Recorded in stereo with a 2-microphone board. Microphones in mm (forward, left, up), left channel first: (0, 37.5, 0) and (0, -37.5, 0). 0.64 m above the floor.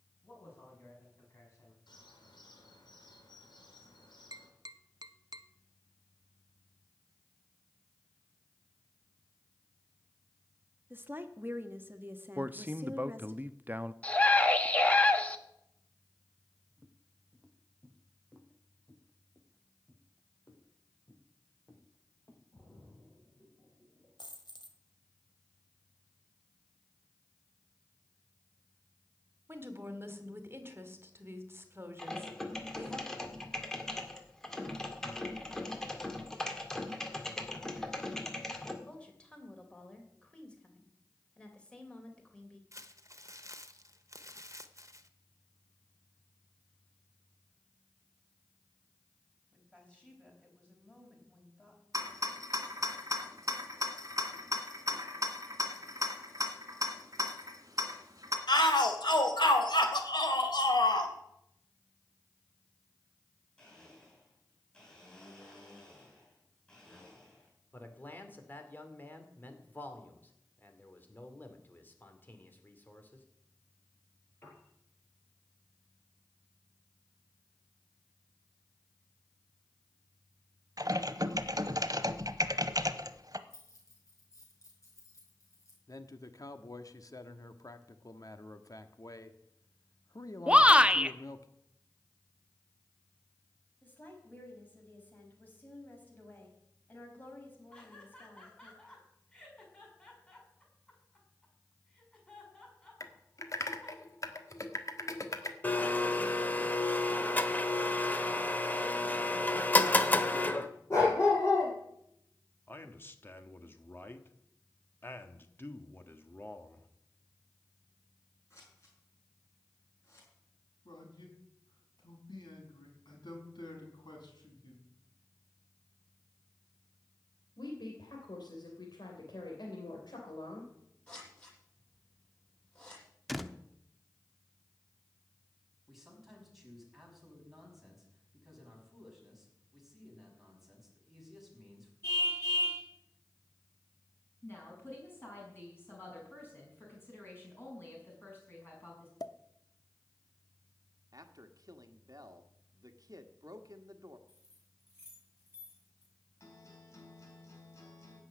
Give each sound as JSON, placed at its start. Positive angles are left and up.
{"t": 0.2, "sound": "a man speaking", "side_deg": 30, "distance_m": 6.5}
{"t": 1.9, "sound": "a bird", "side_deg": 85, "distance_m": 4.5}
{"t": 4.3, "sound": "tapping", "side_deg": -60, "distance_m": 0.7}
{"t": 10.9, "sound": "a woman speaking", "side_deg": -30, "distance_m": 1.1}
{"t": 12.4, "sound": "a man speaking", "side_deg": -25, "distance_m": 0.5}
{"t": 14.0, "sound": "a scream", "side_deg": 20, "distance_m": 1.1}
{"t": 16.7, "sound": "footsteps", "side_deg": -10, "distance_m": 1.8}
{"t": 22.5, "sound": "a splash", "side_deg": 45, "distance_m": 9.5}
{"t": 24.2, "sound": "a dropped coin", "side_deg": 80, "distance_m": 1.6}
{"t": 29.5, "sound": "a woman speaking", "side_deg": -35, "distance_m": 1.9}
{"t": 32.0, "sound": "typing on a keyboard", "side_deg": 10, "distance_m": 1.9}
{"t": 38.9, "sound": "a woman speaking", "side_deg": 15, "distance_m": 3.0}
{"t": 42.7, "sound": "crumpling", "side_deg": -45, "distance_m": 1.0}
{"t": 49.5, "sound": "a woman speaking", "side_deg": 15, "distance_m": 4.0}
{"t": 51.9, "sound": "a rattle", "side_deg": -50, "distance_m": 1.9}
{"t": 58.5, "sound": "a shout", "side_deg": 75, "distance_m": 2.5}
{"t": 63.6, "sound": "a blender", "side_deg": 15, "distance_m": 8.5}
{"t": 67.7, "sound": "a man speaking", "side_deg": 25, "distance_m": 2.5}
{"t": 74.4, "sound": "a piano", "side_deg": 30, "distance_m": 4.5}
{"t": 80.8, "sound": "typing on a keyboard", "side_deg": -55, "distance_m": 0.8}
{"t": 83.5, "sound": "keys jangling", "side_deg": 45, "distance_m": 5.5}
{"t": 85.9, "sound": "a man speaking", "side_deg": 50, "distance_m": 1.0}
{"t": 90.5, "sound": "a shout", "side_deg": -15, "distance_m": 0.9}
{"t": 93.8, "sound": "a woman speaking", "side_deg": 25, "distance_m": 4.5}
{"t": 97.7, "sound": "laughter", "side_deg": 15, "distance_m": 6.0}
{"t": 103.0, "sound": "typing on a keyboard", "side_deg": 45, "distance_m": 1.4}
{"t": 105.6, "sound": "a blender", "side_deg": 25, "distance_m": 1.0}
{"t": 110.9, "sound": "a dog barking", "side_deg": 40, "distance_m": 8.0}
{"t": 112.7, "sound": "a man speaking", "side_deg": 30, "distance_m": 1.2}
{"t": 118.5, "sound": "scissors", "side_deg": 40, "distance_m": 6.0}
{"t": 120.8, "sound": "a man speaking", "side_deg": 75, "distance_m": 4.5}
{"t": 127.6, "sound": "a woman speaking", "side_deg": 70, "distance_m": 3.0}
{"t": 131.1, "sound": "scissors", "side_deg": 20, "distance_m": 9.5}
{"t": 133.3, "sound": "a door slam", "side_deg": 0, "distance_m": 0.7}
{"t": 135.9, "sound": "a man speaking", "side_deg": -5, "distance_m": 5.5}
{"t": 142.0, "sound": "a car horn", "side_deg": 35, "distance_m": 6.5}
{"t": 144.4, "sound": "a woman speaking", "side_deg": 30, "distance_m": 5.5}
{"t": 149.2, "sound": "a pop", "side_deg": 55, "distance_m": 0.7}
{"t": 151.1, "sound": "a man speaking", "side_deg": -55, "distance_m": 1.3}
{"t": 154.3, "sound": "keys jangling", "side_deg": 30, "distance_m": 8.0}
{"t": 156.4, "sound": "a guitar", "side_deg": 40, "distance_m": 4.0}